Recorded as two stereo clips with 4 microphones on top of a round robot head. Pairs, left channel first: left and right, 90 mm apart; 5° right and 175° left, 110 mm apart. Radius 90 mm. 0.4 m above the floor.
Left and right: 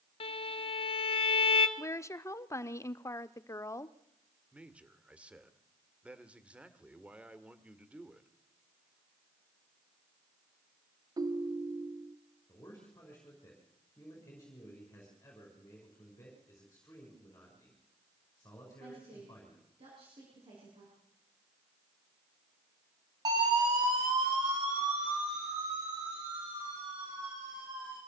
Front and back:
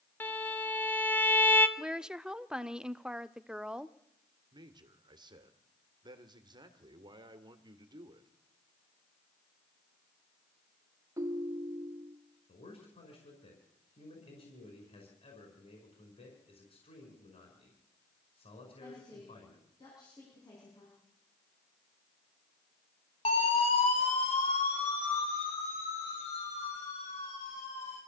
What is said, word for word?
Where is your home, Bunny? Inquired the girl. Major, I said. That is exactly why I want you to do it. The worst punishment that human ingenuity has ever been able to invent is extreme monotony, Number solitary two, confinement. Dutch sweet potato pie.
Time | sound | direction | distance
0.2 | a violin | 70° left | 1.7 m
1.8 | a woman speaking | 100° left | 1.0 m
4.5 | a man speaking | 160° right | 1.9 m
11.2 | a ringtone | 125° right | 1.3 m
12.5 | a man speaking | 20° left | 5.5 m
18.8 | a woman speaking | 60° right | 6 m
23.2 | a siren | 40° right | 5 m